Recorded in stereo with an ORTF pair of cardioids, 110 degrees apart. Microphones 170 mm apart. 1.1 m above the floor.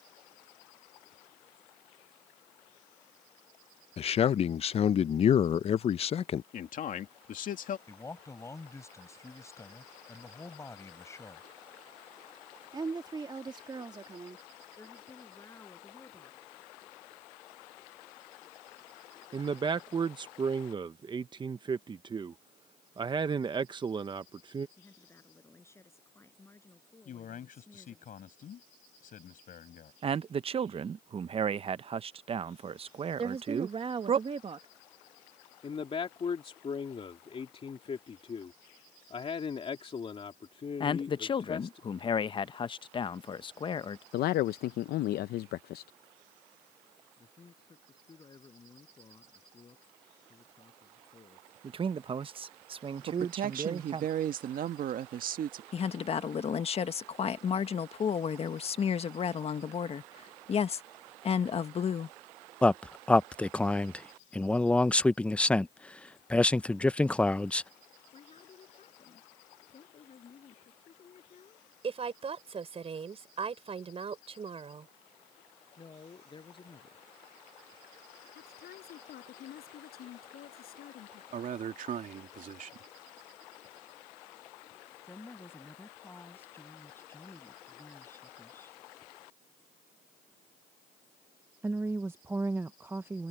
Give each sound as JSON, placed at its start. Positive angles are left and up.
{"t": 4.0, "sound": "a man speaking", "azimuth_deg": 35}
{"t": 6.5, "sound": "a man speaking", "azimuth_deg": 55}
{"t": 7.9, "sound": "a man speaking", "azimuth_deg": 15}
{"t": 12.7, "sound": "a woman speaking", "azimuth_deg": -25}
{"t": 14.8, "sound": "a woman speaking", "azimuth_deg": 15}
{"t": 19.3, "sound": "a man speaking", "azimuth_deg": -30}
{"t": 24.8, "sound": "a woman speaking", "azimuth_deg": 15}
{"t": 27.1, "sound": "a man speaking", "azimuth_deg": 50}
{"t": 30.0, "sound": "a man speaking", "azimuth_deg": -35}
{"t": 33.2, "sound": "a woman speaking", "azimuth_deg": -35}
{"t": 35.6, "sound": "a man speaking", "azimuth_deg": 35}
{"t": 40.8, "sound": "a man speaking", "azimuth_deg": 30}
{"t": 44.1, "sound": "a man speaking", "azimuth_deg": 65}
{"t": 47.2, "sound": "a man speaking", "azimuth_deg": 25}
{"t": 51.6, "sound": "a man speaking", "azimuth_deg": -30}
{"t": 53.1, "sound": "a woman speaking", "azimuth_deg": -55}
{"t": 55.7, "sound": "a woman speaking", "azimuth_deg": 40}
{"t": 62.6, "sound": "a man speaking", "azimuth_deg": 5}
{"t": 68.1, "sound": "a woman speaking", "azimuth_deg": 40}
{"t": 71.8, "sound": "a woman speaking", "azimuth_deg": -35}
{"t": 75.8, "sound": "a man speaking", "azimuth_deg": 30}
{"t": 78.3, "sound": "a woman speaking", "azimuth_deg": 60}
{"t": 81.3, "sound": "a man speaking", "azimuth_deg": -50}
{"t": 85.1, "sound": "a woman speaking", "azimuth_deg": 15}
{"t": 91.6, "sound": "a woman speaking", "azimuth_deg": -15}